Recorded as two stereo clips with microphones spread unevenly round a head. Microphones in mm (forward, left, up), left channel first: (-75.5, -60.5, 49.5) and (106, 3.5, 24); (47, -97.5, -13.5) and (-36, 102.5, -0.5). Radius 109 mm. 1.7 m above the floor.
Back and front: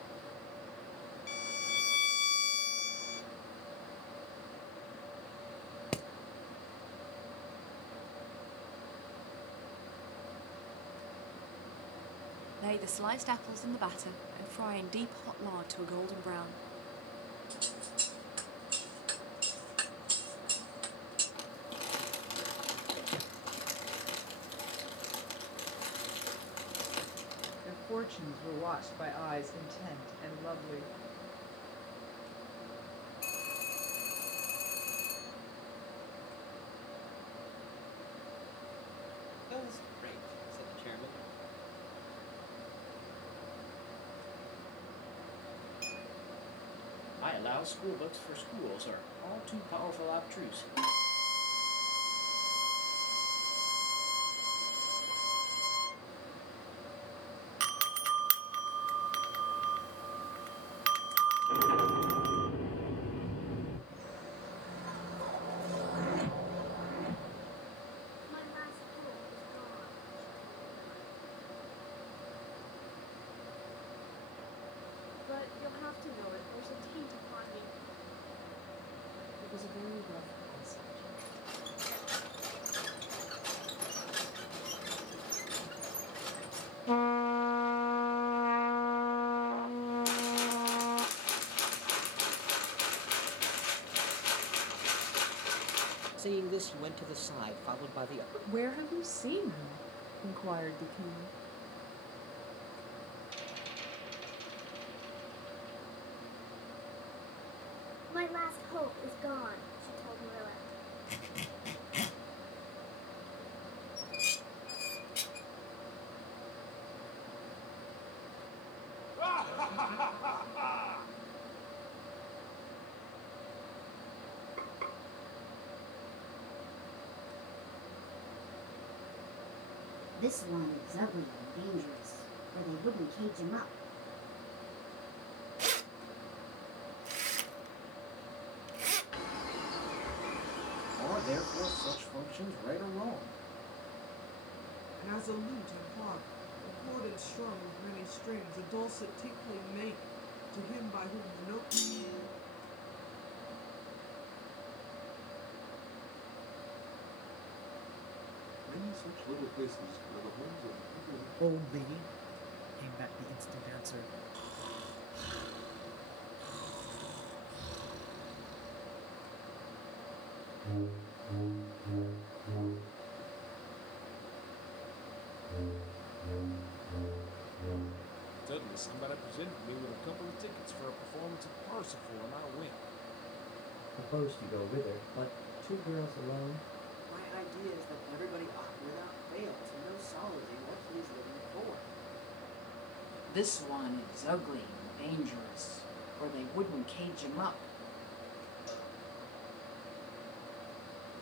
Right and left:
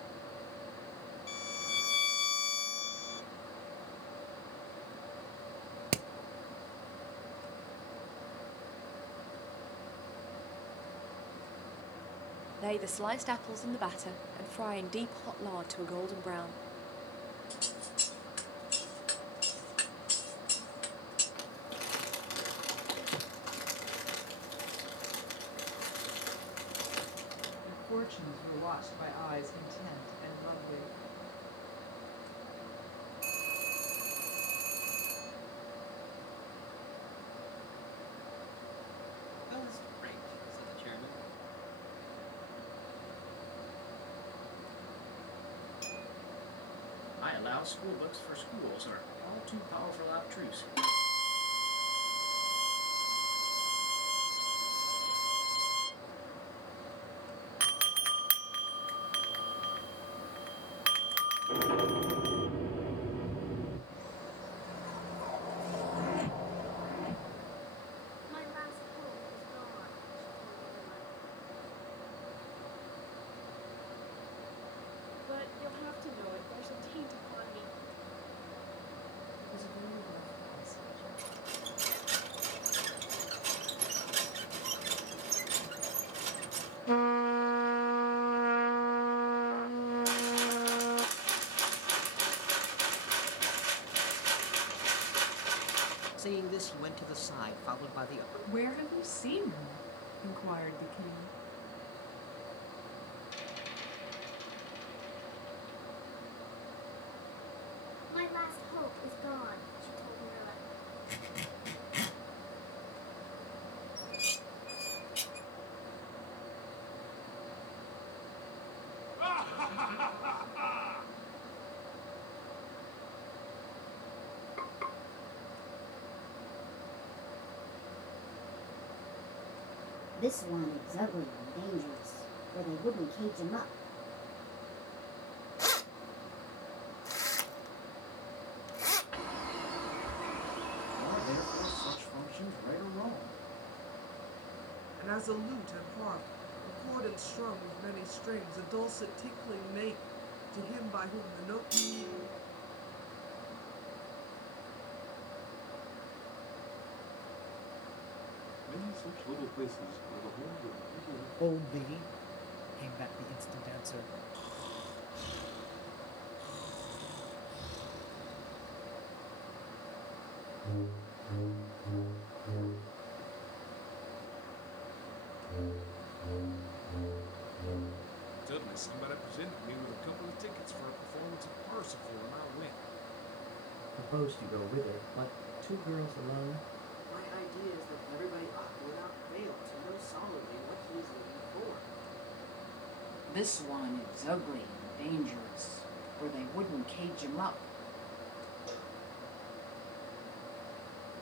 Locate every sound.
1.3 s a violin: 105° right, 0.7 m
5.9 s hammering: 120° left, 0.5 m
12.6 s a woman speaking: 25° left, 0.6 m
17.5 s scissors: 45° right, 2.5 m
21.4 s crumpling: 100° right, 3 m
27.6 s a woman speaking: 70° right, 1.2 m
33.2 s a phone ringing: 175° right, 3 m
39.5 s a man speaking: 110° right, 2 m
45.8 s a clink: 25° right, 5 m
47.2 s a man speaking: 110° right, 2.5 m
50.8 s a violin: 120° right, 1.7 m
57.6 s a doorbell: 30° left, 1.0 m
61.5 s an explosion: 150° right, 4 m
63.9 s a whoosh: 20° right, 1.8 m
68.3 s a woman speaking: 160° right, 5 m
75.3 s a woman speaking: 170° left, 1.1 m
79.4 s a woman speaking: 70° right, 2.5 m
81.2 s cutlery clinking: 130° left, 1.0 m
86.9 s a trumpet: 115° right, 1.4 m
90.0 s a rattle: 175° right, 3 m
96.2 s a man speaking: 45° right, 0.6 m
98.3 s a woman speaking: 55° right, 1.6 m
103.3 s a rattle: 45° right, 3.5 m
108.1 s a woman speaking: 60° right, 3 m
111.1 s a zipper: 110° right, 0.7 m
114.0 s dishes clattering: 130° right, 1.3 m
119.2 s laughter: 90° right, 2 m
124.6 s frying: 35° right, 5.5 m
130.2 s a woman speaking: 5° left, 2.5 m
135.6 s keys jangling: straight ahead, 0.6 m
139.1 s a bird: 150° right, 2.5 m
141.0 s a man speaking: 75° right, 3 m
145.0 s a woman speaking: 150° left, 1.9 m
151.7 s a clunk: 165° right, 3 m
158.7 s a man speaking: 5° right, 3 m
161.4 s a man speaking: 15° right, 0.8 m
164.3 s snoring: 5° right, 5 m
170.6 s a whoosh: 35° right, 3.5 m
175.5 s a whoosh: 90° right, 1.5 m
178.5 s a man speaking: 100° right, 0.8 m
184.0 s a man speaking: 150° left, 1.4 m
187.0 s a man speaking: 40° right, 3.5 m
193.3 s a woman speaking: 150° right, 2.5 m
198.7 s a cowbell: 165° right, 4.5 m